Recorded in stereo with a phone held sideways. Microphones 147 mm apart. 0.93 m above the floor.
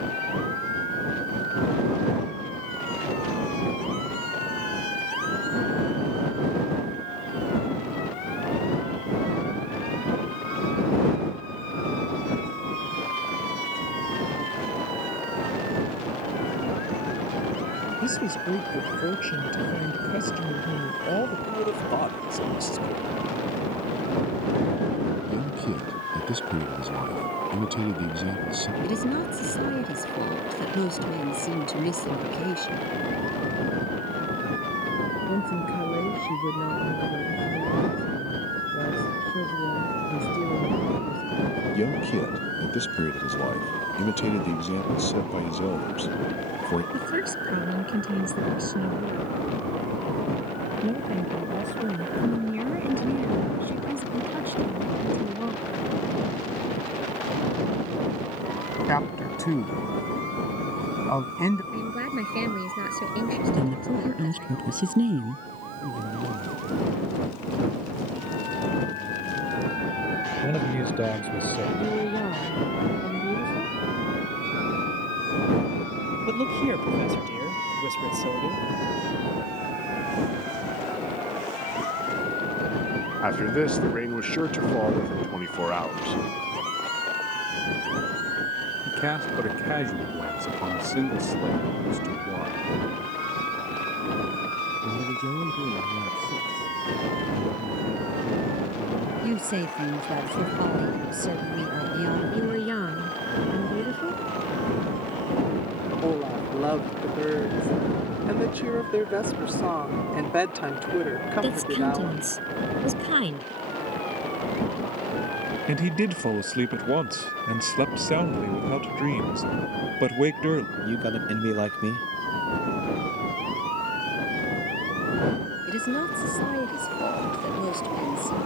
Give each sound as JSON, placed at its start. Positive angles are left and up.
{"t": 18.0, "sound": "a woman speaking", "side_deg": 60}
{"t": 21.5, "sound": "a man speaking", "side_deg": 75}
{"t": 25.3, "sound": "a man speaking", "side_deg": -35}
{"t": 28.8, "sound": "a woman speaking", "side_deg": 85}
{"t": 35.3, "sound": "a woman speaking", "side_deg": 80}
{"t": 41.7, "sound": "a man speaking", "side_deg": 45}
{"t": 46.9, "sound": "a woman speaking", "side_deg": -80}
{"t": 50.8, "sound": "a woman speaking", "side_deg": -55}
{"t": 52.2, "sound": "a woman speaking", "side_deg": -15}
{"t": 58.9, "sound": "a man speaking", "side_deg": 20}
{"t": 61.7, "sound": "a woman speaking", "side_deg": -75}
{"t": 63.5, "sound": "a woman speaking", "side_deg": -65}
{"t": 65.8, "sound": "a man speaking", "side_deg": -55}
{"t": 70.4, "sound": "a man speaking", "side_deg": 10}
{"t": 71.8, "sound": "a woman speaking", "side_deg": 30}
{"t": 76.3, "sound": "a man speaking", "side_deg": -55}
{"t": 83.2, "sound": "a man speaking", "side_deg": 5}
{"t": 88.8, "sound": "a man speaking", "side_deg": -20}
{"t": 94.8, "sound": "a man speaking", "side_deg": -60}
{"t": 99.2, "sound": "a woman speaking", "side_deg": -65}
{"t": 102.3, "sound": "a woman speaking", "side_deg": 5}
{"t": 106.0, "sound": "a woman speaking", "side_deg": -10}
{"t": 111.4, "sound": "a woman speaking", "side_deg": -40}
{"t": 115.7, "sound": "a man speaking", "side_deg": -65}
{"t": 120.8, "sound": "a man speaking", "side_deg": -50}
{"t": 125.7, "sound": "a woman speaking", "side_deg": 65}